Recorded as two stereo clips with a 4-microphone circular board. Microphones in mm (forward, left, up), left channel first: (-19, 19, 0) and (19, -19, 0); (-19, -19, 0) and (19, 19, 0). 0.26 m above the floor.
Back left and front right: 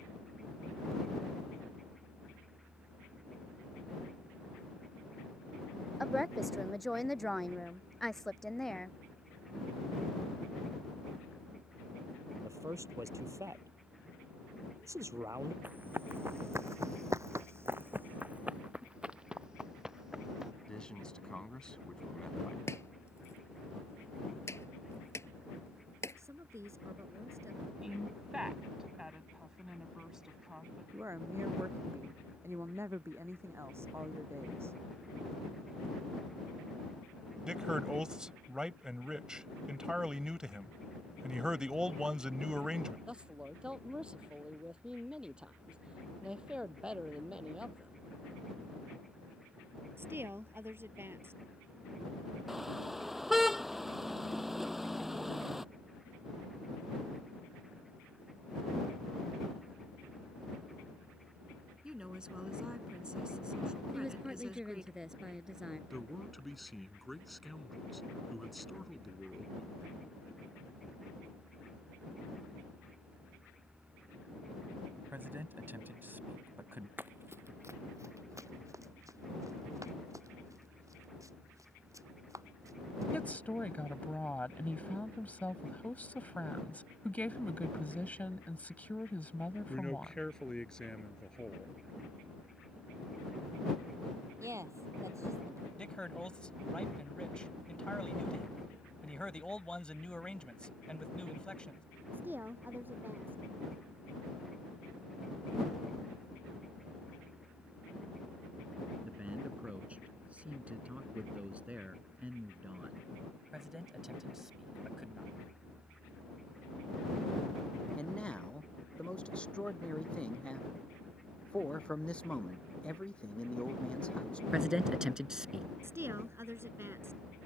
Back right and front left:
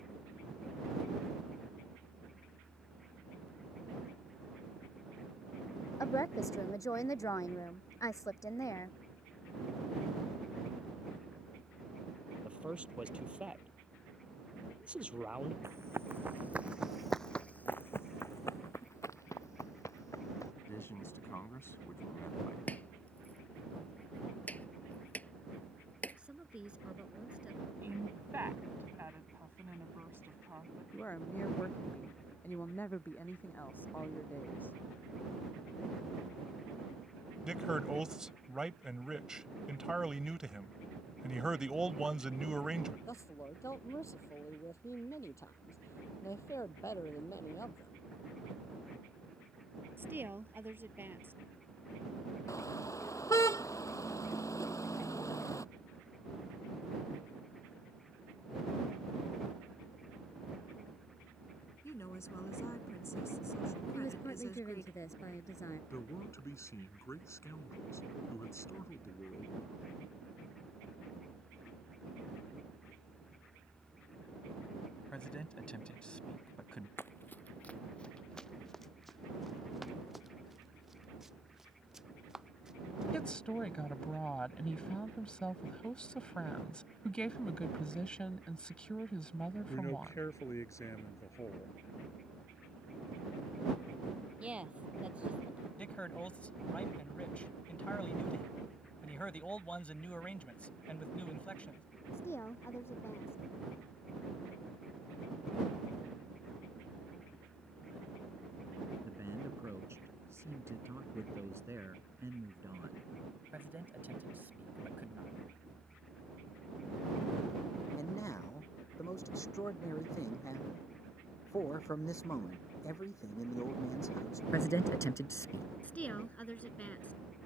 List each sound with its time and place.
6.0 s a woman speaking: 130° right; by 9.0 s 145° right
12.4 s a man speaking: 25° right
15.6 s running footsteps: 10° left; by 20.5 s 125° right
20.7 s a man speaking: 155° right
22.7 s chopping: 160° left
26.2 s a woman speaking: 25° right
27.8 s a woman speaking: 30° left
30.9 s a woman speaking: 85° right
37.4 s a man speaking: 10° right
43.1 s a man speaking: 115° right
50.0 s a woman speaking: 5° right
52.5 s a car horn: 130° right
61.8 s a woman speaking: 115° right
63.9 s a woman speaking: 125° right
65.9 s a man speaking: 135° right
69.8 s a whoosh: 25° right
75.1 s a man speaking: 75° right
77.0 s running footsteps: 95° right; by 83.0 s 35° right
83.1 s a woman speaking: 165° left
89.7 s a man speaking: 150° right
94.4 s a woman speaking: 25° right
95.8 s a man speaking: 175° right
102.1 s a woman speaking: 95° right
109.0 s a man speaking: 15° left
113.5 s a man speaking: 30° left
118.0 s a man speaking: 155° right
124.5 s a man speaking: 120° right
125.8 s a woman speaking: 75° right